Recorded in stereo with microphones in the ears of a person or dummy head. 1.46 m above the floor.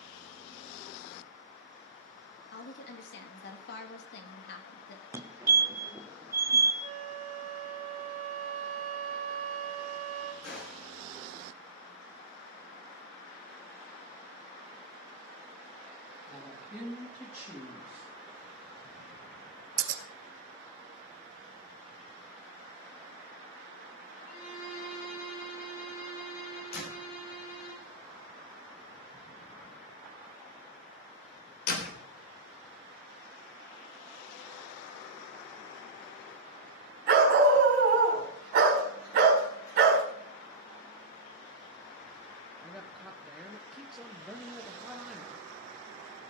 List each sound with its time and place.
2.5 s a woman speaking: 70° left (ahead or behind), 1.9 m
5.1 s a fire alarm: 15° right (ahead or behind), 0.7 m
6.8 s a flute: 40° right (ahead or behind), 0.9 m
10.4 s a gunshot: 85° left, 7.5 m
16.3 s a woman speaking: 10° left (ahead or behind), 3 m
19.8 s scissors: 55° right (ahead or behind), 1.0 m
24.3 s a violin: 55° left (ahead or behind), 4.5 m
26.7 s a door slam: 70° left (ahead or behind), 5 m
31.7 s a door slam: 60° left (ahead or behind), 3 m
37.1 s a dog barking: 60° right (ahead or behind), 4 m
42.6 s a woman speaking: centre (ahead or behind), 1.1 m